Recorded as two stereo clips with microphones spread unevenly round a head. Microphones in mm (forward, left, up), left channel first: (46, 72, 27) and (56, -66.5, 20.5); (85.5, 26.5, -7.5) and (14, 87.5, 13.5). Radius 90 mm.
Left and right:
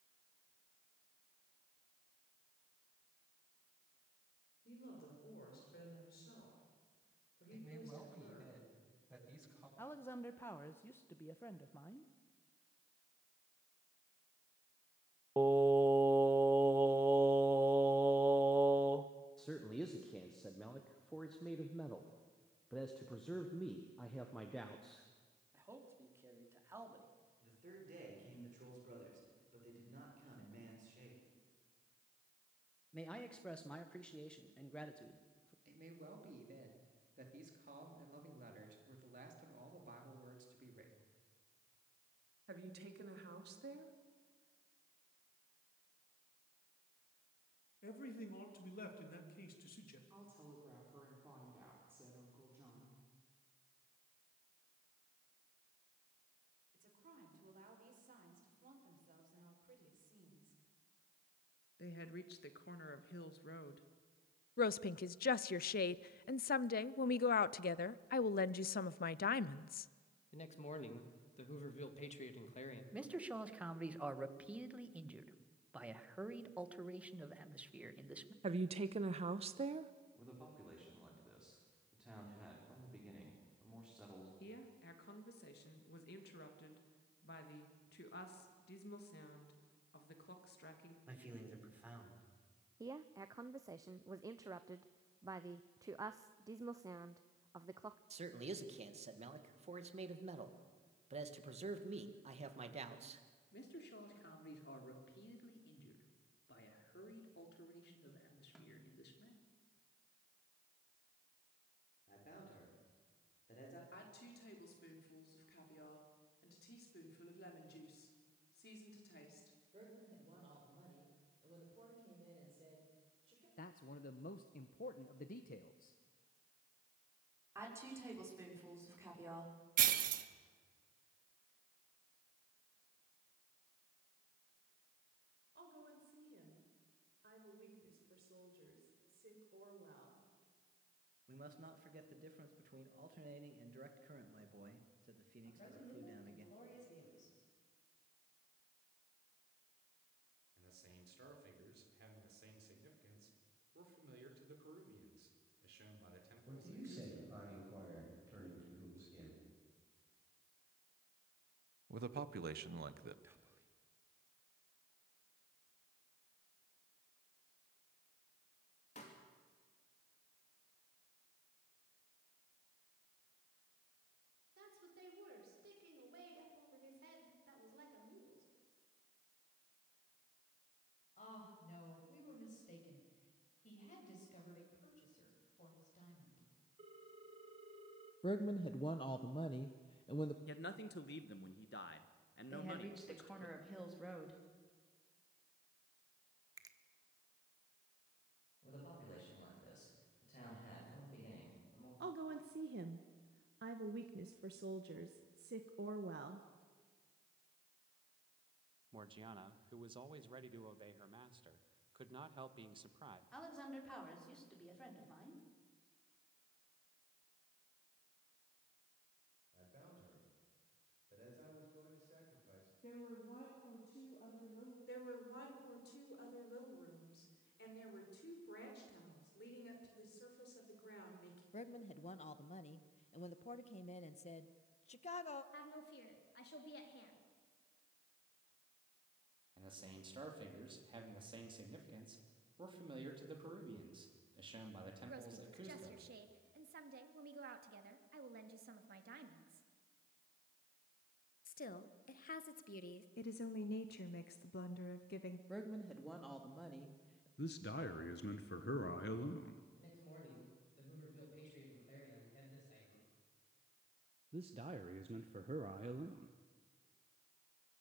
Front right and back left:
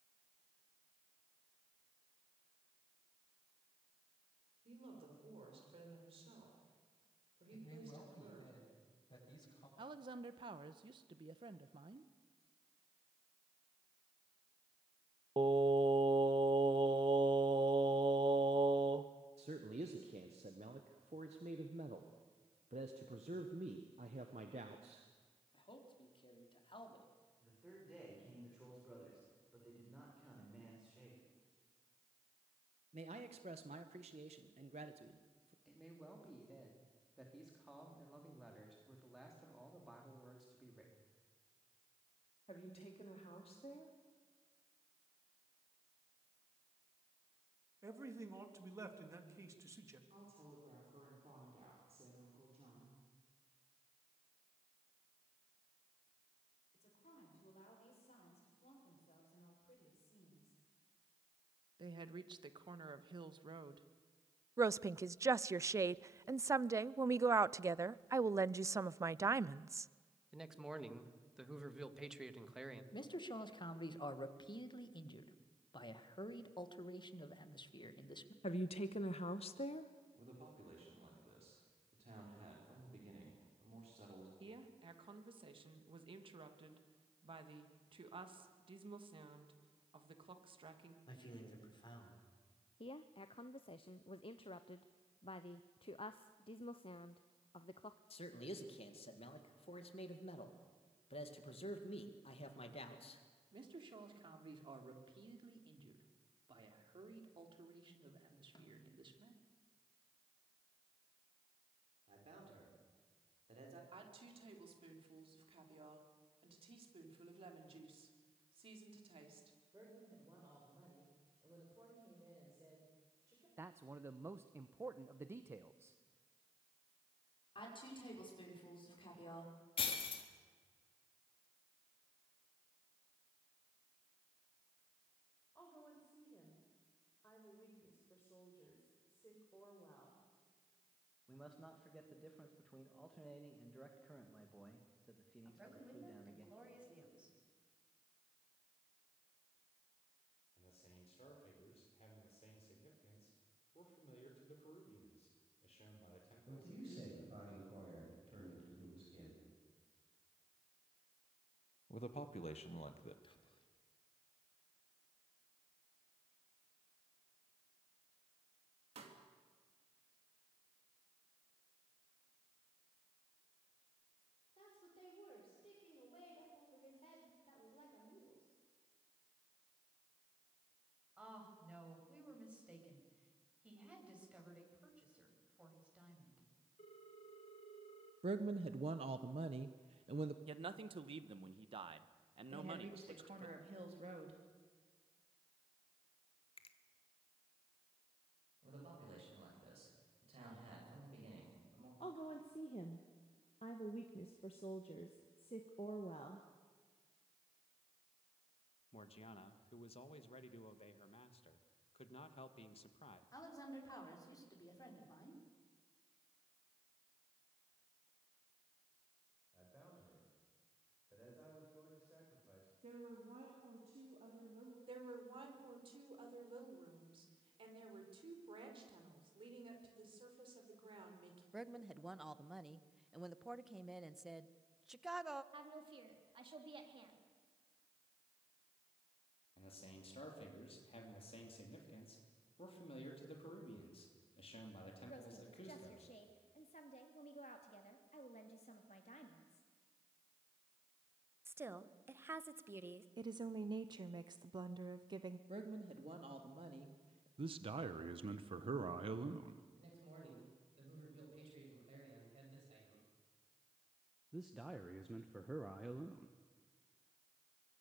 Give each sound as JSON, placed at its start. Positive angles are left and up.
{"t": 4.7, "sound": "a woman speaking", "azimuth_deg": 130, "distance_m": 7.0}
{"t": 7.5, "sound": "a man speaking", "azimuth_deg": -5, "distance_m": 9.5}
{"t": 9.8, "sound": "a woman speaking", "azimuth_deg": 170, "distance_m": 0.9}
{"t": 15.4, "sound": "singing", "azimuth_deg": -165, "distance_m": 0.6}
{"t": 19.4, "sound": "a man speaking", "azimuth_deg": 180, "distance_m": 1.3}
{"t": 25.5, "sound": "a man speaking", "azimuth_deg": -15, "distance_m": 4.0}
{"t": 27.4, "sound": "a man speaking", "azimuth_deg": -135, "distance_m": 6.5}
{"t": 32.9, "sound": "a man speaking", "azimuth_deg": 180, "distance_m": 1.5}
{"t": 35.6, "sound": "a man speaking", "azimuth_deg": -130, "distance_m": 3.5}
{"t": 42.5, "sound": "a woman speaking", "azimuth_deg": -100, "distance_m": 2.5}
{"t": 47.8, "sound": "a man speaking", "azimuth_deg": 80, "distance_m": 3.5}
{"t": 50.1, "sound": "a woman speaking", "azimuth_deg": -165, "distance_m": 5.0}
{"t": 56.7, "sound": "a woman speaking", "azimuth_deg": -65, "distance_m": 6.5}
{"t": 61.8, "sound": "a woman speaking", "azimuth_deg": 115, "distance_m": 1.4}
{"t": 64.6, "sound": "a woman speaking", "azimuth_deg": 80, "distance_m": 0.6}
{"t": 70.3, "sound": "a man speaking", "azimuth_deg": 55, "distance_m": 2.0}
{"t": 72.9, "sound": "a man speaking", "azimuth_deg": -5, "distance_m": 1.8}
{"t": 78.4, "sound": "a woman speaking", "azimuth_deg": -45, "distance_m": 0.9}
{"t": 80.2, "sound": "a man speaking", "azimuth_deg": -170, "distance_m": 4.5}
{"t": 84.4, "sound": "a woman speaking", "azimuth_deg": 115, "distance_m": 2.5}
{"t": 91.1, "sound": "a man speaking", "azimuth_deg": -5, "distance_m": 6.5}
{"t": 92.8, "sound": "a woman speaking", "azimuth_deg": -20, "distance_m": 0.8}
{"t": 98.1, "sound": "a man speaking", "azimuth_deg": -45, "distance_m": 2.5}
{"t": 103.5, "sound": "a man speaking", "azimuth_deg": 115, "distance_m": 3.5}
{"t": 108.5, "sound": "a snare drum", "azimuth_deg": 0, "distance_m": 3.0}
{"t": 112.1, "sound": "a man speaking", "azimuth_deg": 145, "distance_m": 6.0}
{"t": 113.9, "sound": "a woman speaking", "azimuth_deg": 125, "distance_m": 4.5}
{"t": 119.7, "sound": "a woman speaking", "azimuth_deg": -150, "distance_m": 6.5}
{"t": 123.6, "sound": "a man speaking", "azimuth_deg": 85, "distance_m": 0.9}
{"t": 127.5, "sound": "a woman speaking", "azimuth_deg": -15, "distance_m": 6.0}
{"t": 129.8, "sound": "breaking glass", "azimuth_deg": -85, "distance_m": 1.4}
{"t": 135.6, "sound": "a woman speaking", "azimuth_deg": -120, "distance_m": 5.5}
{"t": 141.3, "sound": "a man speaking", "azimuth_deg": -130, "distance_m": 2.5}
{"t": 145.4, "sound": "a woman speaking", "azimuth_deg": 60, "distance_m": 9.0}
{"t": 150.6, "sound": "a man speaking", "azimuth_deg": -100, "distance_m": 4.0}
{"t": 156.5, "sound": "a man speaking", "azimuth_deg": -160, "distance_m": 8.0}
{"t": 161.9, "sound": "a man speaking", "azimuth_deg": -80, "distance_m": 1.1}
{"t": 163.2, "sound": "whispering", "azimuth_deg": -15, "distance_m": 3.0}
{"t": 168.9, "sound": "a pop", "azimuth_deg": 150, "distance_m": 2.5}
{"t": 174.6, "sound": "a woman speaking", "azimuth_deg": -100, "distance_m": 7.0}
{"t": 181.2, "sound": "a woman speaking", "azimuth_deg": 65, "distance_m": 8.0}
{"t": 186.8, "sound": "a ringtone", "azimuth_deg": -40, "distance_m": 2.5}
{"t": 188.2, "sound": "a woman speaking", "azimuth_deg": 160, "distance_m": 0.9}
{"t": 190.5, "sound": "a man speaking", "azimuth_deg": 130, "distance_m": 1.3}
{"t": 192.5, "sound": "a woman speaking", "azimuth_deg": -175, "distance_m": 2.5}
{"t": 196.6, "sound": "a finger snap", "azimuth_deg": -20, "distance_m": 1.5}
{"t": 198.6, "sound": "a man speaking", "azimuth_deg": 145, "distance_m": 10.0}
{"t": 202.0, "sound": "a woman speaking", "azimuth_deg": -100, "distance_m": 1.2}
{"t": 208.9, "sound": "a man speaking", "azimuth_deg": -30, "distance_m": 1.6}
{"t": 213.3, "sound": "a woman speaking", "azimuth_deg": 10, "distance_m": 4.5}
{"t": 219.5, "sound": "a man speaking", "azimuth_deg": -140, "distance_m": 7.5}
{"t": 222.8, "sound": "a woman speaking", "azimuth_deg": 150, "distance_m": 3.5}
{"t": 224.9, "sound": "a woman speaking", "azimuth_deg": 120, "distance_m": 5.0}
{"t": 231.5, "sound": "a woman speaking", "azimuth_deg": 55, "distance_m": 1.2}
{"t": 235.5, "sound": "a woman speaking", "azimuth_deg": 115, "distance_m": 3.5}
{"t": 239.6, "sound": "a man speaking", "azimuth_deg": -30, "distance_m": 3.0}
{"t": 245.1, "sound": "a woman speaking", "azimuth_deg": -80, "distance_m": 2.5}
{"t": 251.4, "sound": "a woman speaking", "azimuth_deg": 75, "distance_m": 1.4}
{"t": 253.2, "sound": "a woman speaking", "azimuth_deg": 95, "distance_m": 0.9}
{"t": 255.5, "sound": "a woman speaking", "azimuth_deg": -175, "distance_m": 2.0}
{"t": 257.4, "sound": "a man speaking", "azimuth_deg": 125, "distance_m": 1.2}
{"t": 259.8, "sound": "a man speaking", "azimuth_deg": 145, "distance_m": 9.0}
{"t": 264.3, "sound": "a man speaking", "azimuth_deg": -145, "distance_m": 0.8}